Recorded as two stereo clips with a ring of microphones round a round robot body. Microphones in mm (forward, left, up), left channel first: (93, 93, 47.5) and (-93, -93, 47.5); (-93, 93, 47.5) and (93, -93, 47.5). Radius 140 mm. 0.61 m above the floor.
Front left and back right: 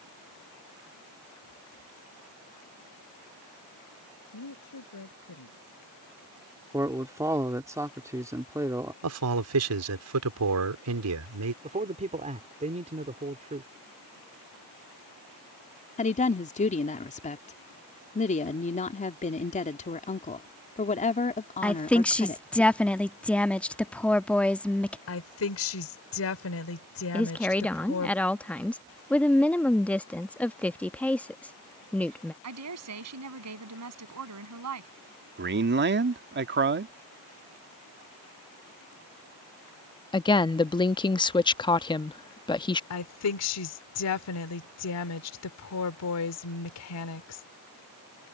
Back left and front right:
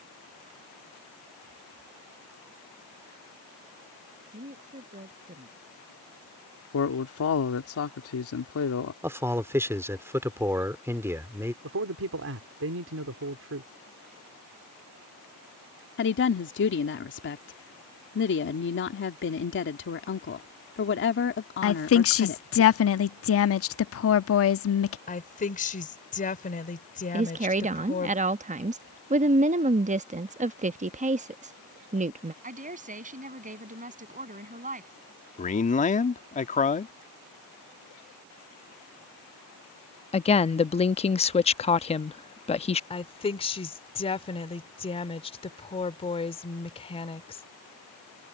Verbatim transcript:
For it would follow that Socrates and Plato... A fall of fishes at Futtapur, India, made... Before the people act, they need to know the whole truth. Had he done his duty in that respect, Lydia need not have been indebted to her uncle for whatever of honor I think or she's definitely damaged the poor boy's mech... I think she's definitely damaged It is carried on, poor... at all times, with a minimum distance of fifty paces. Newton. I dare say she never gave a domestic order in her life. Greenland? I cried. Again, the blinking switch caught him, but he... I think she's definitely damaged the poor boy's mechanics.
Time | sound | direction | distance
4.3 | a woman speaking | 20° left | ?
6.7 | a man speaking | 145° left | ?
9.0 | a man speaking | 125° right | ?
11.6 | a man speaking | 75° right | ?
16.0 | a woman speaking | 100° left | ?
21.6 | a woman speaking | 130° left | ?
25.1 | a woman speaking | 75° left | ?
27.1 | a woman speaking | 35° right | ?
32.4 | a woman speaking | 105° right | ?
35.4 | a man speaking | 170° right | ?
40.1 | a woman speaking | 100° left | ?
42.9 | a woman speaking | 65° left | ?